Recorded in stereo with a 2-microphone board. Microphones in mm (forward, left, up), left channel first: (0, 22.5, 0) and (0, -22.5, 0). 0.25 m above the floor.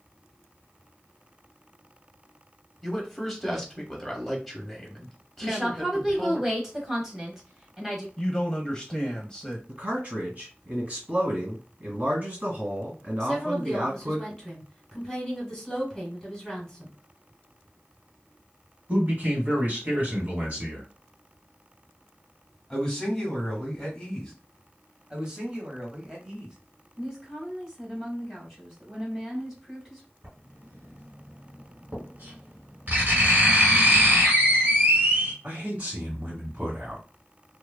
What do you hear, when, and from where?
2.8 s a man speaking: 5° left (ahead or behind), 0.9 m
5.4 s a woman speaking: 10° right (ahead or behind), 1.0 m
8.2 s a man speaking: 15° left (ahead or behind), 1.0 m
9.7 s a man speaking: 35° right (ahead or behind), 1.8 m
13.2 s a woman speaking: 5° left (ahead or behind), 1.7 m
18.9 s a man speaking: 40° right (ahead or behind), 1.8 m
22.7 s a man speaking: 5° left (ahead or behind), 1.7 m
25.1 s a man speaking: 15° right (ahead or behind), 1.0 m
27.0 s a woman speaking: 10° right (ahead or behind), 1.7 m
30.2 s writing: 45° right (ahead or behind), 1.6 m
35.4 s a man speaking: 30° right (ahead or behind), 1.6 m